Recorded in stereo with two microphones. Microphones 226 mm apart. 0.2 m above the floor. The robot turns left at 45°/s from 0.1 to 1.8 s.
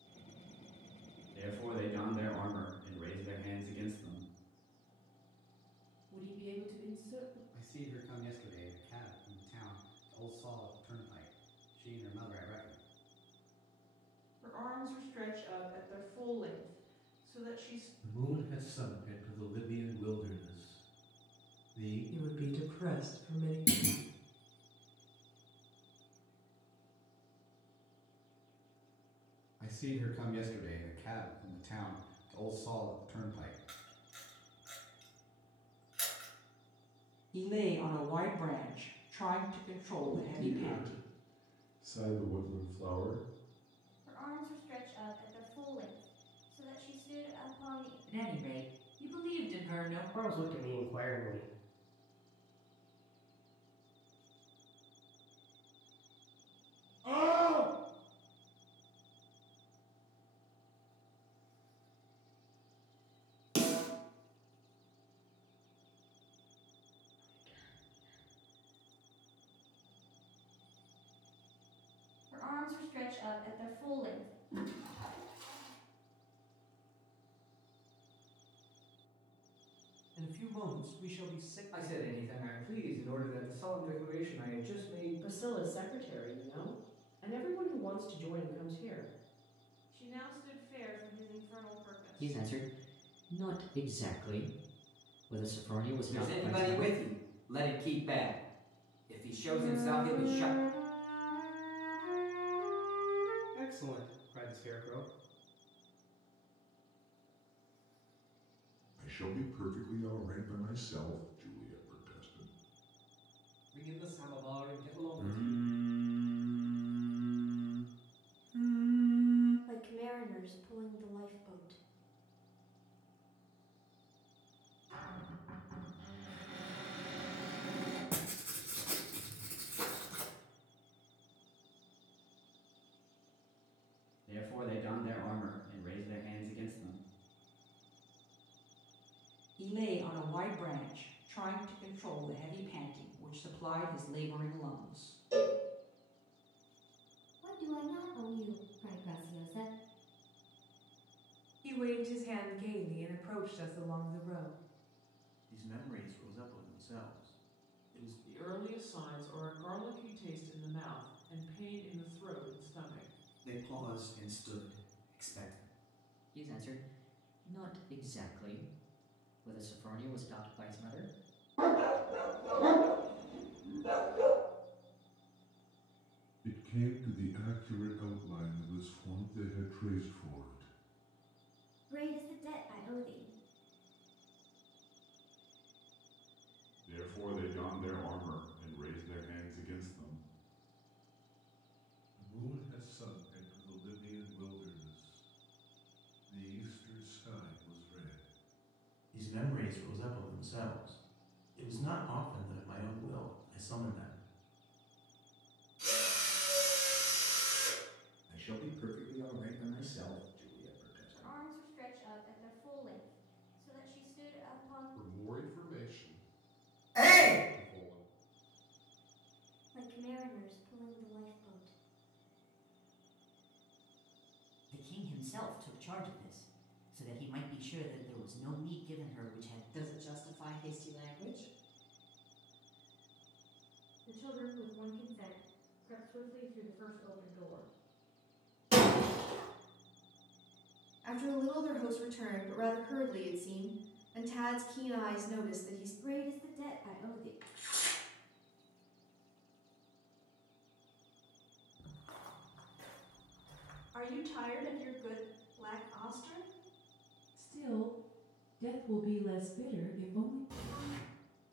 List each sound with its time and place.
1.3 s a man speaking: 40° right (ahead or behind), 1.9 m; by 4.3 s 35° right (ahead or behind), 1.9 m
6.1 s a woman speaking: 45° right (ahead or behind), 2.0 m
7.5 s a man speaking: 20° left (ahead or behind), 1.8 m
14.4 s a woman speaking: 15° right (ahead or behind), 1.9 m
18.0 s a man speaking: 20° left (ahead or behind), 1.8 m
22.1 s a woman speaking: 15° right (ahead or behind), 1.0 m
23.7 s a clunk: 55° left (ahead or behind), 0.5 m
29.6 s a man speaking: 15° left (ahead or behind), 1.1 m
33.7 s a camera shutter: centre (ahead or behind), 1.4 m
37.3 s a woman speaking: 20° left (ahead or behind), 1.1 m
40.0 s a man speaking: 55° right (ahead or behind), 1.8 m
44.1 s a woman speaking: 10° left (ahead or behind), 1.1 m
48.1 s a woman speaking: 45° right (ahead or behind), 1.9 m
50.1 s a man speaking: 25° left (ahead or behind), 1.1 m
57.0 s a scream: 25° right (ahead or behind), 1.8 m
63.5 s a snare drum: 25° right (ahead or behind), 1.0 m
67.2 s whispering: 15° right (ahead or behind), 1.0 m
72.3 s a woman speaking: 35° right (ahead or behind), 1.9 m
74.5 s a toilet flushing: 20° right (ahead or behind), 0.7 m
80.2 s a man speaking: 10° right (ahead or behind), 1.0 m
81.7 s a man speaking: 20° right (ahead or behind), 1.5 m
85.2 s a woman speaking: 25° left (ahead or behind), 1.4 m
89.9 s a woman speaking: 15° left (ahead or behind), 1.1 m
92.2 s a man speaking: 25° left (ahead or behind), 1.0 m
96.0 s a man speaking: 15° right (ahead or behind), 1.6 m
99.5 s a flute: 10° left (ahead or behind), 1.0 m
103.5 s a man speaking: 40° right (ahead or behind), 1.2 m
109.0 s a man speaking: centre (ahead or behind), 1.5 m
113.7 s a man speaking: 20° right (ahead or behind), 1.0 m
115.2 s singing: 75° right (ahead or behind), 0.6 m
119.7 s a woman speaking: 5° left (ahead or behind), 1.0 m
124.9 s a cupboard door: 30° right (ahead or behind), 1.2 m
128.1 s writing: 10° right (ahead or behind), 0.6 m
134.3 s a man speaking: 20° left (ahead or behind), 1.7 m
139.6 s a woman speaking: 20° left (ahead or behind), 1.0 m
145.3 s a cowbell: 10° right (ahead or behind), 0.8 m
147.4 s a woman speaking: 30° left (ahead or behind), 1.4 m
151.6 s a woman speaking: centre (ahead or behind), 1.0 m
155.5 s a man speaking: 15° right (ahead or behind), 1.3 m
158.2 s a woman speaking: 20° left (ahead or behind), 1.2 m
163.4 s a man speaking: 25° left (ahead or behind), 1.5 m
166.3 s a man speaking: centre (ahead or behind), 1.2 m
171.6 s a dog barking: 30° right (ahead or behind), 0.5 m
176.4 s a man speaking: 15° left (ahead or behind), 2.0 m
181.9 s a woman speaking: 5° left (ahead or behind), 1.6 m
186.9 s a man speaking: 25° left (ahead or behind), 1.1 m
192.2 s a man speaking: 20° right (ahead or behind), 1.8 m
199.1 s a man speaking: 35° left (ahead or behind), 1.9 m
205.8 s a drill: 50° right (ahead or behind), 2.0 m
208.3 s a man speaking: 30° left (ahead or behind), 1.5 m
211.1 s a woman speaking: 15° left (ahead or behind), 1.3 m
214.9 s a man speaking: 20° left (ahead or behind), 1.8 m
216.9 s a shout: 15° left (ahead or behind), 1.4 m
219.7 s a woman speaking: 5° right (ahead or behind), 1.5 m
224.7 s a man speaking: 5° left (ahead or behind), 1.0 m
229.7 s a woman speaking: 10° left (ahead or behind), 1.0 m
234.1 s a woman speaking: 45° left (ahead or behind), 1.4 m
238.7 s breaking glass: 30° right (ahead or behind), 1.2 m
241.0 s a woman speaking: centre (ahead or behind), 1.5 m
246.0 s a woman speaking: 20° left (ahead or behind), 1.1 m
247.4 s tearing paper: 55° left (ahead or behind), 0.6 m
251.8 s footsteps: 75° left (ahead or behind), 0.7 m; by 253.8 s 60° left (ahead or behind), 2.5 m
253.9 s a woman speaking: 15° right (ahead or behind), 1.8 m
257.4 s a woman speaking: 60° left (ahead or behind), 2.0 m
260.5 s knocking: 15° right (ahead or behind), 1.0 m